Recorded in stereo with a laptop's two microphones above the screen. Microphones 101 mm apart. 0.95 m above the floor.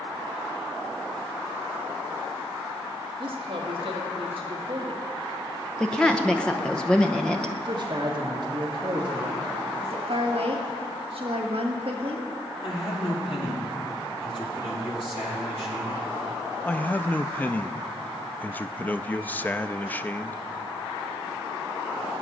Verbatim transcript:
We can't mix up those women in it. Is it far away? Shall I run quickly? I have no penny. Answered Pinocchio, sad and ashamed. I have no penny. Answered Pinocchio, sad and ashamed.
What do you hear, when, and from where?
3.2 s a woman speaking: 60° right (ahead or behind), 1.6 m
5.8 s a woman speaking: 10° left (ahead or behind), 0.8 m
7.7 s a man speaking: 50° right (ahead or behind), 1.4 m
9.8 s a woman speaking: 65° right (ahead or behind), 1.5 m
12.6 s a man speaking: 60° left (ahead or behind), 2.5 m
16.6 s a man speaking: 15° left (ahead or behind), 0.5 m